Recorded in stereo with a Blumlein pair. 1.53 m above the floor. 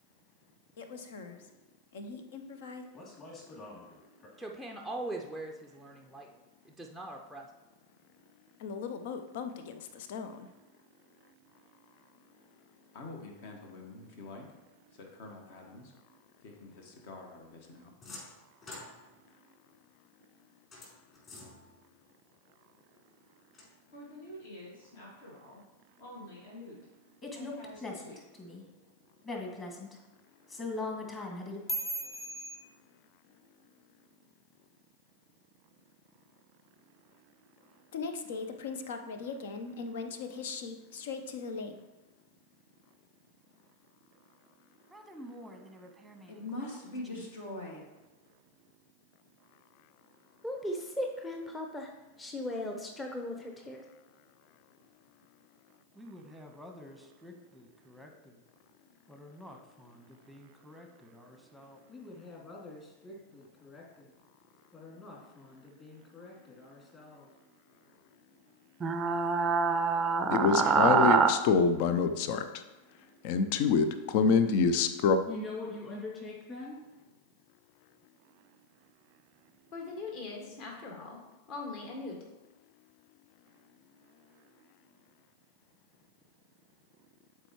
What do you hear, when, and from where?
0.8 s a woman speaking: 60° left, 1.0 m
2.9 s a man speaking: 25° left, 3 m
4.4 s a woman speaking: straight ahead, 0.6 m
8.6 s a woman speaking: 55° left, 0.5 m
12.9 s a man speaking: 50° left, 1.5 m
18.0 s a cupboard door: 30° left, 4 m
23.9 s a woman speaking: 55° left, 2.5 m
27.2 s a woman speaking: 20° left, 2 m
31.7 s a chime: 15° left, 1.1 m
37.9 s a woman speaking: 60° left, 0.8 m
44.9 s a woman speaking: 5° right, 1.0 m
46.3 s a woman speaking: 60° left, 2 m
50.4 s a woman speaking: 10° left, 0.9 m
56.0 s a man speaking: straight ahead, 1.1 m
61.9 s a man speaking: 20° left, 3 m
68.8 s frying: 25° right, 0.5 m
70.3 s a man speaking: 45° left, 0.6 m
75.3 s a woman speaking: 15° left, 2 m
79.7 s a woman speaking: 40° left, 1.8 m